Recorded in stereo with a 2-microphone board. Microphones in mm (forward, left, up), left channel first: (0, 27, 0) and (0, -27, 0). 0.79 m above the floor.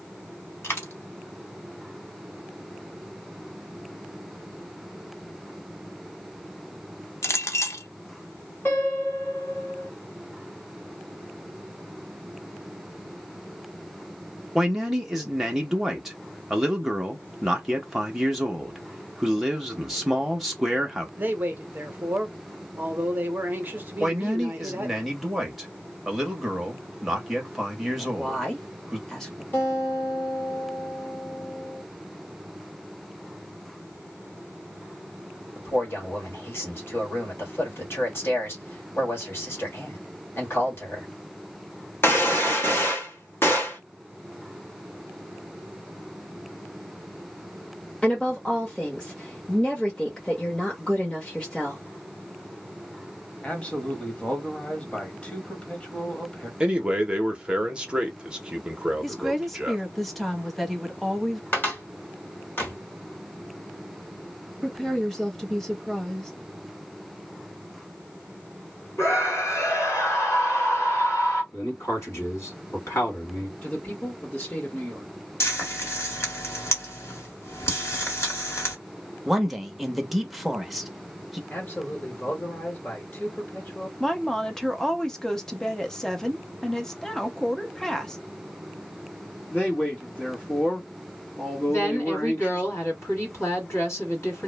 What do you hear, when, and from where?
0.6 s a dropped coin: 50° left (ahead or behind), 0.9 m
7.2 s a clink: 60° left (ahead or behind), 0.5 m
8.7 s a piano: 40° left (ahead or behind), 1.5 m
14.6 s a man speaking: centre (ahead or behind), 0.6 m
21.2 s a man speaking: 35° right (ahead or behind), 0.7 m
24.0 s a man speaking: centre (ahead or behind), 0.9 m
28.0 s a woman speaking: 10° left (ahead or behind), 1.1 m
29.5 s a guitar: 40° left (ahead or behind), 1.5 m
35.5 s a man speaking: 45° left (ahead or behind), 1.5 m
42.0 s a gunshot: 45° left (ahead or behind), 1.0 m
48.0 s a woman speaking: 20° left (ahead or behind), 0.8 m
53.4 s a man speaking: 20° left (ahead or behind), 1.1 m
56.6 s a man speaking: 15° right (ahead or behind), 0.7 m
59.0 s a woman speaking: 5° left (ahead or behind), 0.8 m
61.5 s a cupboard door: 40° left (ahead or behind), 1.0 m
64.6 s a woman speaking: 10° left (ahead or behind), 0.7 m
69.0 s a scream: 65° left (ahead or behind), 1.5 m
71.5 s a man speaking: 55° left (ahead or behind), 1.5 m
73.6 s a man speaking: 30° left (ahead or behind), 1.1 m
75.4 s frying: 55° left (ahead or behind), 1.3 m
79.2 s a man speaking: centre (ahead or behind), 0.6 m
81.5 s a man speaking: 35° left (ahead or behind), 1.0 m
84.0 s a woman speaking: 10° left (ahead or behind), 0.5 m
89.5 s a man speaking: 25° left (ahead or behind), 1.2 m
91.7 s a woman speaking: 55° left (ahead or behind), 1.5 m